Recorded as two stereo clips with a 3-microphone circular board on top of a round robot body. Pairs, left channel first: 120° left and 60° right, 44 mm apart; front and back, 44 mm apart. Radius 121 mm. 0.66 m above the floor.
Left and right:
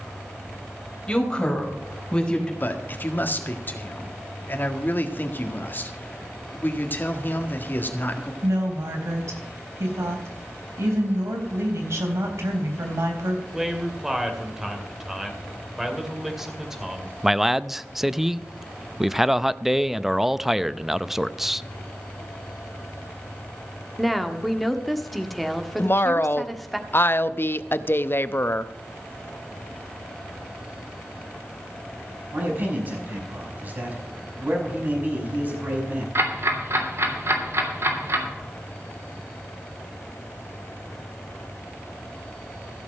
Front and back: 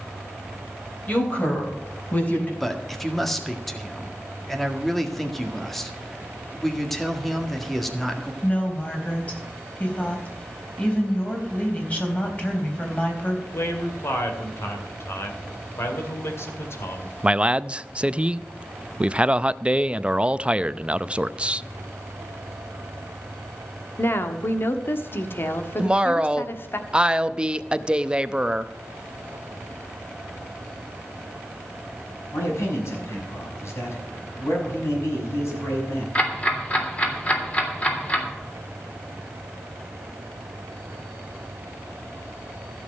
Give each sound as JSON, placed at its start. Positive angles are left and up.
{"t": 1.1, "sound": "a woman speaking", "azimuth_deg": 50, "distance_m": 3.5}
{"t": 2.6, "sound": "a man speaking", "azimuth_deg": 85, "distance_m": 1.9}
{"t": 8.4, "sound": "a woman speaking", "azimuth_deg": -60, "distance_m": 4.0}
{"t": 13.5, "sound": "a man speaking", "azimuth_deg": 20, "distance_m": 2.5}
{"t": 17.2, "sound": "a man speaking", "azimuth_deg": -140, "distance_m": 0.6}
{"t": 24.0, "sound": "a woman speaking", "azimuth_deg": 30, "distance_m": 1.4}
{"t": 25.8, "sound": "a woman speaking", "azimuth_deg": 115, "distance_m": 0.7}
{"t": 32.3, "sound": "a man speaking", "azimuth_deg": -10, "distance_m": 5.5}
{"t": 36.1, "sound": "ticking", "azimuth_deg": -60, "distance_m": 3.0}